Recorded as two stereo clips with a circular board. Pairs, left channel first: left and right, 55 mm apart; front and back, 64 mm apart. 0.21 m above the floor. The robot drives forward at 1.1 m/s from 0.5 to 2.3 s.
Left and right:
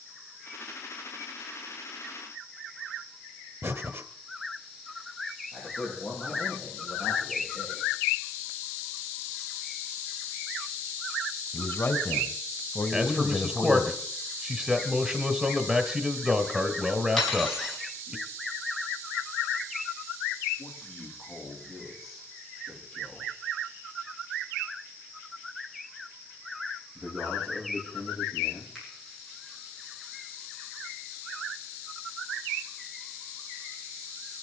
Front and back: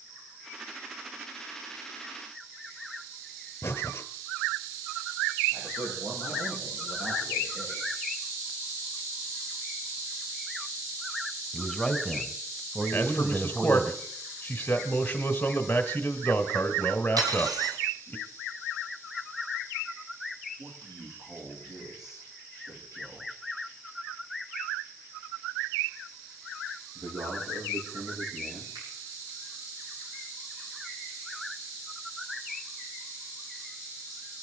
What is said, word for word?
I prefer to warm my own engine without the A K. He was right then. For he As for Missus Quark, she sat motionless on the back seat of the dog cart, well wrapped up. What do you call this, Big Joe? The dog of the primitive man?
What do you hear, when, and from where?
3.6 s breathing: 50° right, 1.0 m
5.5 s a man speaking: 175° left, 8 m
11.5 s a man speaking: 90° left, 1.2 m
12.9 s a man speaking: 30° right, 1.0 m
17.2 s cutlery clinking: straight behind, 4 m
20.6 s a man speaking: 175° left, 8.5 m
26.9 s a man speaking: straight behind, 7.5 m
28.8 s a finger snap: 170° right, 8.5 m